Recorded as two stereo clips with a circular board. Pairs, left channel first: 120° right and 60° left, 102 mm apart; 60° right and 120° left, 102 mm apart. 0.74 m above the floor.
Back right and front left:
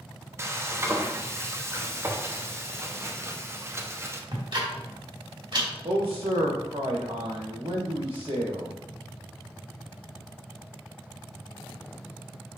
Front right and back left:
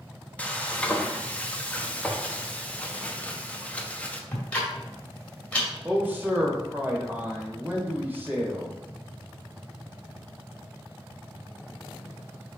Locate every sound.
0.4 s frying: 10° left, 0.8 m
4.3 s ticking: 20° left, 2.0 m
5.8 s a man speaking: 50° left, 2 m